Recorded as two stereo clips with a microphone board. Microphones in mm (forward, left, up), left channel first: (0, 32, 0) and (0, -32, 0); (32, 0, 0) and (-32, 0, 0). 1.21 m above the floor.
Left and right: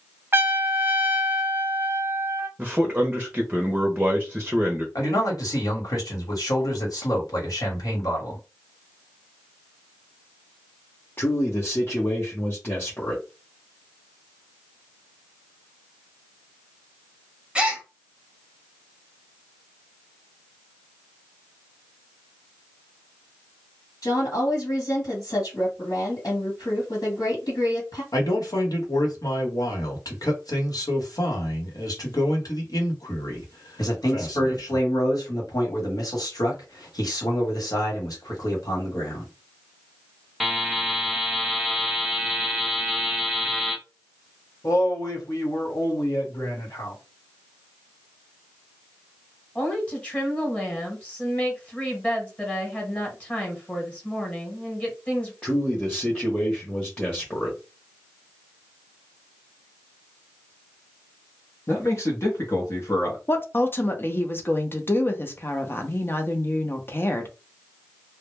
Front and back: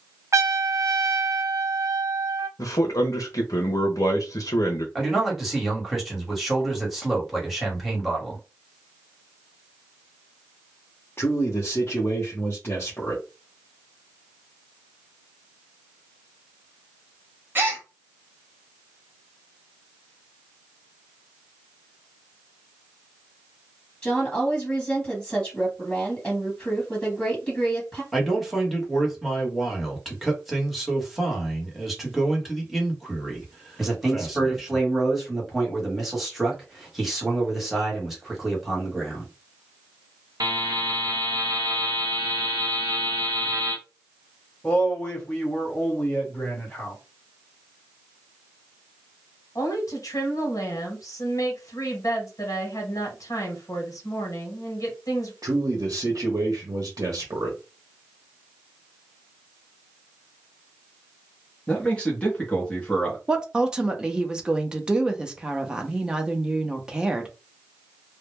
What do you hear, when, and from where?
0.3 s a trumpet: 145° right, 0.6 m
2.6 s a man speaking: 15° right, 0.5 m
5.0 s a man speaking: 90° left, 1.2 m
11.2 s a man speaking: 45° left, 0.8 m
17.6 s a gasp: 155° right, 0.7 m
24.0 s a woman speaking: 80° left, 1.4 m
28.1 s a man speaking: 90° left, 1.1 m
33.8 s a man speaking: 90° left, 1.2 m
40.4 s a buzzer: straight behind, 0.8 m
44.6 s a man speaking: 70° left, 1.3 m
49.5 s a woman speaking: 25° left, 1.2 m
55.4 s a man speaking: 155° left, 0.8 m
61.7 s a man speaking: 65° left, 0.8 m
63.3 s a woman speaking: 110° left, 0.5 m